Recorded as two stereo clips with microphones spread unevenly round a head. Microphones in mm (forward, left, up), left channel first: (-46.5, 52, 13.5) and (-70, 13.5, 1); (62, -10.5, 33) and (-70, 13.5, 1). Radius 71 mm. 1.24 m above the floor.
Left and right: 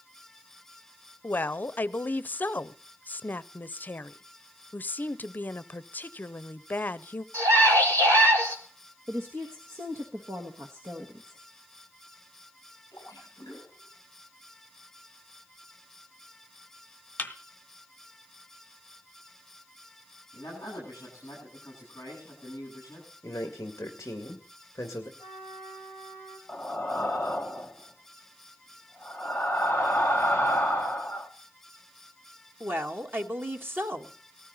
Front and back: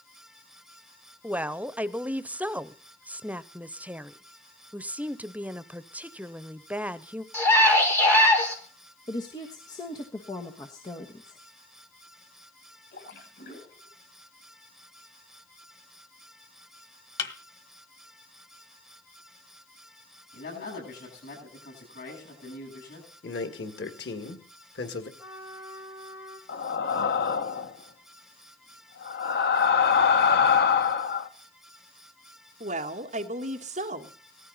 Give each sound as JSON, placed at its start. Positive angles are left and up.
{"t": 1.2, "sound": "a woman speaking", "azimuth_deg": 110, "distance_m": 0.7}
{"t": 7.3, "sound": "a scream", "azimuth_deg": -85, "distance_m": 5.0}
{"t": 9.1, "sound": "a woman speaking", "azimuth_deg": -75, "distance_m": 1.4}
{"t": 12.9, "sound": "a splash", "azimuth_deg": -5, "distance_m": 8.5}
{"t": 17.2, "sound": "a thud", "azimuth_deg": 30, "distance_m": 1.3}
{"t": 20.3, "sound": "a man speaking", "azimuth_deg": 0, "distance_m": 10.0}
{"t": 23.2, "sound": "a man speaking", "azimuth_deg": -5, "distance_m": 2.0}
{"t": 25.2, "sound": "a trumpet", "azimuth_deg": -105, "distance_m": 4.5}
{"t": 26.5, "sound": "breathing", "azimuth_deg": -25, "distance_m": 1.0}
{"t": 32.6, "sound": "a woman speaking", "azimuth_deg": -155, "distance_m": 1.7}